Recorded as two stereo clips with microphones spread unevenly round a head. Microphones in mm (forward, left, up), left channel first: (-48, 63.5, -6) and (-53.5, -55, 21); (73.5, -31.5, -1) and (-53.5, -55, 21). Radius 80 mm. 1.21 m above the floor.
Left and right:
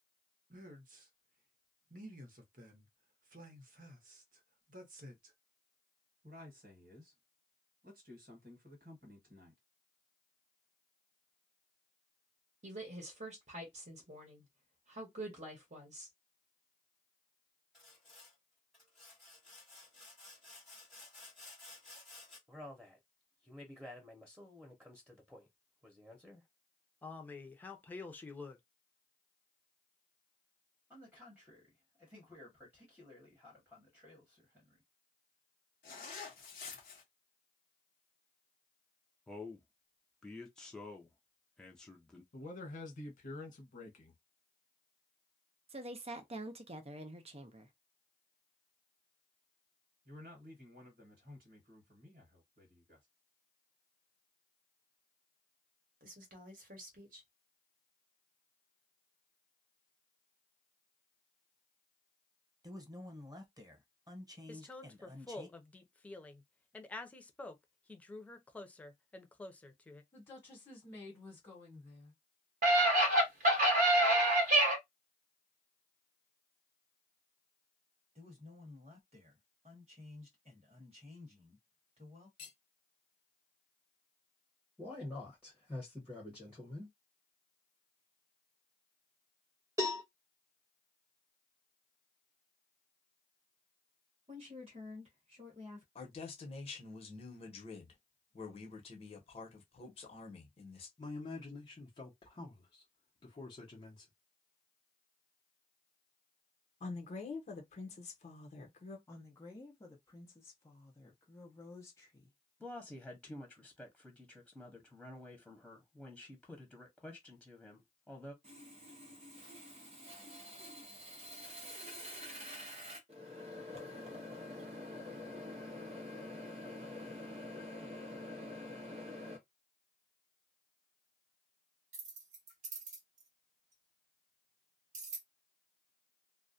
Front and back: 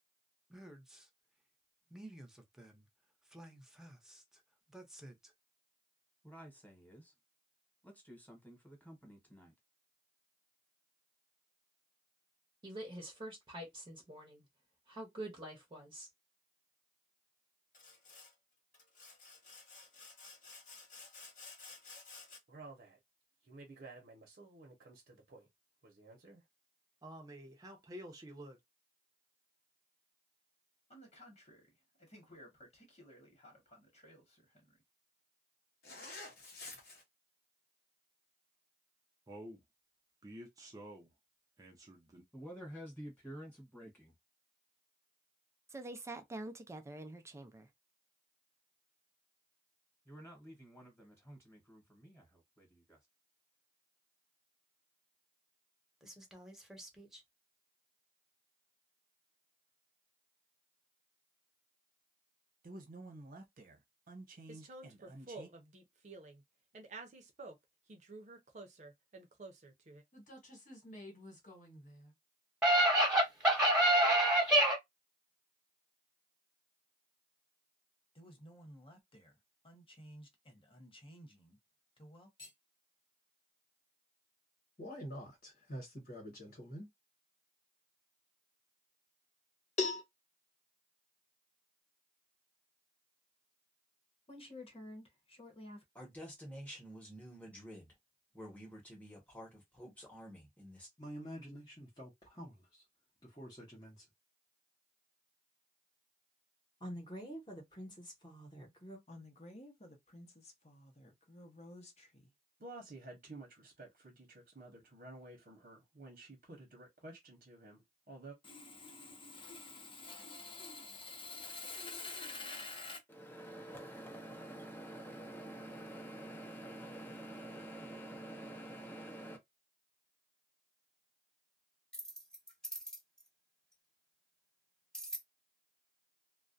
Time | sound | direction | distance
0.5 | a man speaking | 85° right | 0.8 m
6.2 | a man speaking | 65° right | 1.2 m
12.6 | a woman speaking | 110° right | 0.9 m
17.7 | sawing | 10° right | 1.2 m
22.5 | a man speaking | 175° right | 0.8 m
27.0 | a man speaking | 130° left | 0.7 m
30.9 | a man speaking | 5° right | 1.2 m
35.8 | a zipper | 45° left | 0.8 m
39.3 | a man speaking | 135° left | 0.5 m
42.3 | a man speaking | 90° left | 1.2 m
45.7 | a woman speaking | 100° right | 0.5 m
50.0 | a man speaking | 65° right | 1.1 m
56.0 | a woman speaking | 80° right | 1.1 m
62.6 | a man speaking | 155° right | 1.0 m
64.5 | a woman speaking | 155° left | 0.6 m
70.1 | a woman speaking | 20° left | 1.4 m
72.6 | a scream | 80° right | 0.8 m
78.2 | a man speaking | 40° right | 1.0 m
82.4 | cutlery clinking | 85° left | 1.1 m
84.8 | a man speaking | 5° left | 1.2 m
89.8 | a cowbell | 25° right | 0.8 m
94.3 | a woman speaking | 35° right | 0.9 m
96.0 | a man speaking | 85° left | 1.0 m
101.0 | a man speaking | 55° left | 0.8 m
106.8 | a woman speaking | 70° left | 0.9 m
109.1 | a woman speaking | 30° left | 0.8 m
112.6 | a woman speaking | 170° left | 0.8 m
118.4 | sawing | 45° right | 0.6 m
123.1 | a microwave | 70° right | 0.6 m
131.9 | keys jangling | 80° right | 0.9 m